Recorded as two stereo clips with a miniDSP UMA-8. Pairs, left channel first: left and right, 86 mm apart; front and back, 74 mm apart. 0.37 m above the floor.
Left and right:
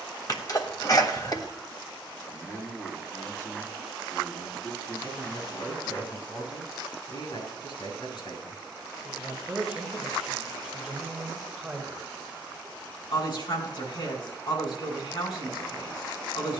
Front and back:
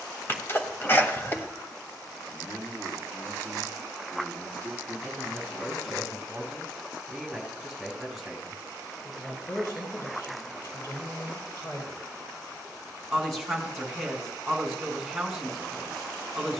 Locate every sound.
0.3 s a sneeze: 50° left, 1.5 m
2.3 s a man speaking: 60° left, 3 m
5.0 s a man speaking: 95° left, 5.5 m
9.0 s a man speaking: 5° right, 3 m
13.1 s a woman speaking: 90° left, 3.5 m